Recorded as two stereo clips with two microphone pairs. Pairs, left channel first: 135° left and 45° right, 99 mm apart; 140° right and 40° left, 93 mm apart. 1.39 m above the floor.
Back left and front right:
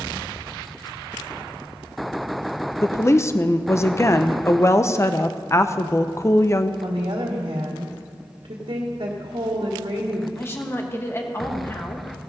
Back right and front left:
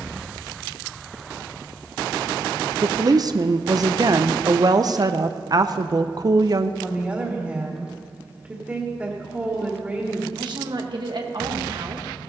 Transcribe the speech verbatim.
The policeman was again a well-set-up, affable, cool young man. On the other hand, to think that cold and rainy... I shall not get it at all now.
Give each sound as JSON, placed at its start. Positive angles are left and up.
{"t": 2.8, "sound": "a woman speaking", "azimuth_deg": 80, "distance_m": 0.6}
{"t": 6.8, "sound": "a woman speaking", "azimuth_deg": -30, "distance_m": 1.9}
{"t": 10.4, "sound": "a woman speaking", "azimuth_deg": 75, "distance_m": 1.3}